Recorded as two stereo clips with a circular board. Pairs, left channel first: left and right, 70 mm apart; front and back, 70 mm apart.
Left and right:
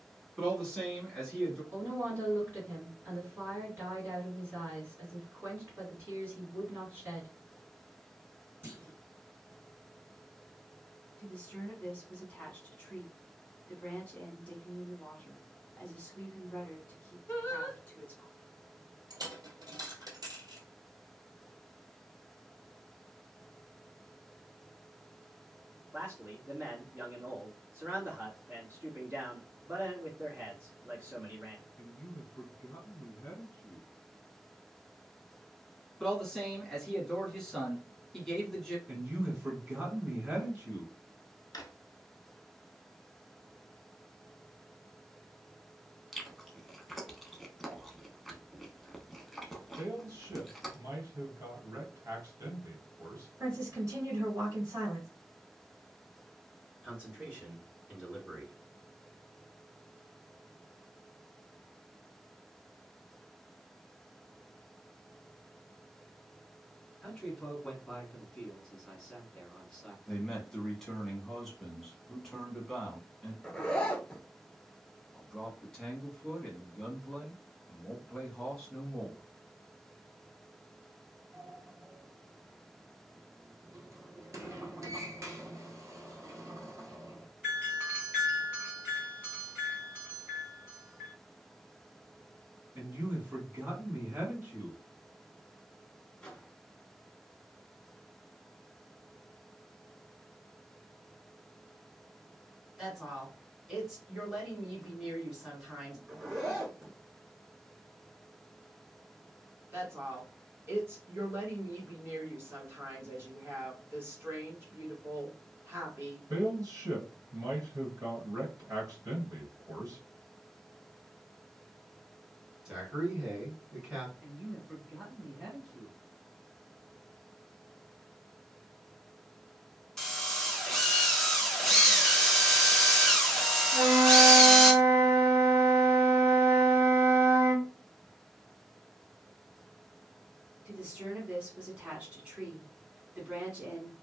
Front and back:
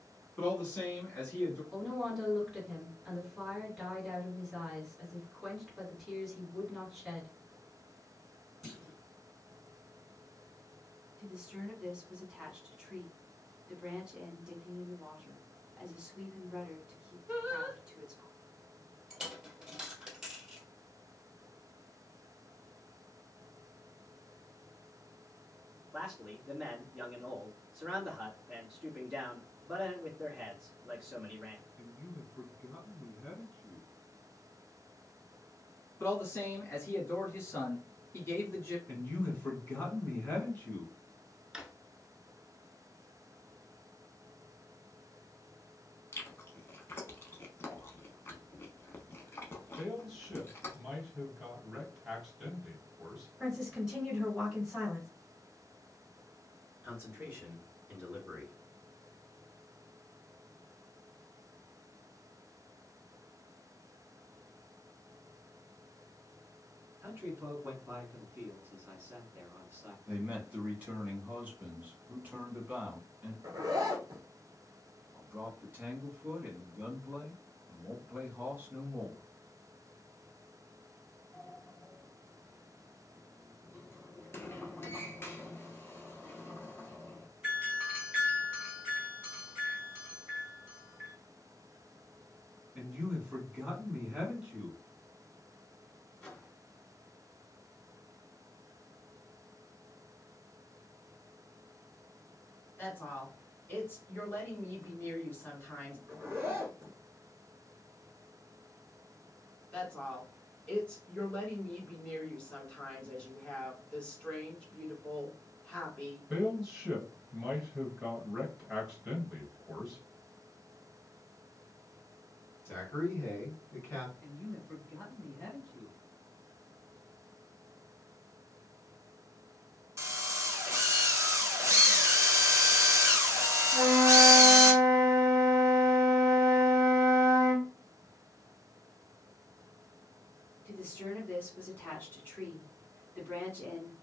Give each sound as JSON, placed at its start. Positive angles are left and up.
{"t": 0.4, "sound": "a man speaking", "azimuth_deg": 5, "distance_m": 1.0}
{"t": 1.7, "sound": "a woman speaking", "azimuth_deg": -95, "distance_m": 2.0}
{"t": 8.6, "sound": "a clunk", "azimuth_deg": -85, "distance_m": 2.0}
{"t": 11.2, "sound": "a woman speaking", "azimuth_deg": 120, "distance_m": 1.1}
{"t": 17.3, "sound": "singing", "azimuth_deg": 135, "distance_m": 0.8}
{"t": 19.1, "sound": "a dropped coin", "azimuth_deg": -100, "distance_m": 1.3}
{"t": 25.9, "sound": "a man speaking", "azimuth_deg": -125, "distance_m": 1.8}
{"t": 31.8, "sound": "a man speaking", "azimuth_deg": 65, "distance_m": 1.5}
{"t": 36.0, "sound": "a man speaking", "azimuth_deg": 10, "distance_m": 1.3}
{"t": 38.9, "sound": "a man speaking", "azimuth_deg": -50, "distance_m": 1.6}
{"t": 41.5, "sound": "a drawer", "azimuth_deg": 100, "distance_m": 0.5}
{"t": 46.1, "sound": "chewing", "azimuth_deg": 5, "distance_m": 0.6}
{"t": 49.8, "sound": "a man speaking", "azimuth_deg": -95, "distance_m": 1.6}
{"t": 53.4, "sound": "a woman speaking", "azimuth_deg": -95, "distance_m": 1.7}
{"t": 56.8, "sound": "a man speaking", "azimuth_deg": -135, "distance_m": 1.9}
{"t": 67.0, "sound": "a man speaking", "azimuth_deg": 165, "distance_m": 1.6}
{"t": 70.1, "sound": "a man speaking", "azimuth_deg": 165, "distance_m": 1.1}
{"t": 73.4, "sound": "a zipper", "azimuth_deg": 165, "distance_m": 0.5}
{"t": 75.1, "sound": "a man speaking", "azimuth_deg": 160, "distance_m": 1.4}
{"t": 81.3, "sound": "a sliding door", "azimuth_deg": -55, "distance_m": 0.8}
{"t": 87.4, "sound": "a doorbell", "azimuth_deg": -130, "distance_m": 1.5}
{"t": 92.8, "sound": "a man speaking", "azimuth_deg": -115, "distance_m": 1.4}
{"t": 96.2, "sound": "a microwave", "azimuth_deg": 40, "distance_m": 0.8}
{"t": 102.8, "sound": "a woman speaking", "azimuth_deg": -15, "distance_m": 1.8}
{"t": 106.1, "sound": "a zipper", "azimuth_deg": -165, "distance_m": 1.9}
{"t": 109.7, "sound": "a woman speaking", "azimuth_deg": -65, "distance_m": 1.3}
{"t": 116.3, "sound": "a man speaking", "azimuth_deg": -100, "distance_m": 1.7}
{"t": 122.7, "sound": "a man speaking", "azimuth_deg": -20, "distance_m": 1.6}
{"t": 124.2, "sound": "a man speaking", "azimuth_deg": -5, "distance_m": 1.1}
{"t": 130.0, "sound": "a drill", "azimuth_deg": 170, "distance_m": 0.8}
{"t": 133.7, "sound": "a flute", "azimuth_deg": -140, "distance_m": 1.0}
{"t": 140.7, "sound": "a woman speaking", "azimuth_deg": -35, "distance_m": 1.2}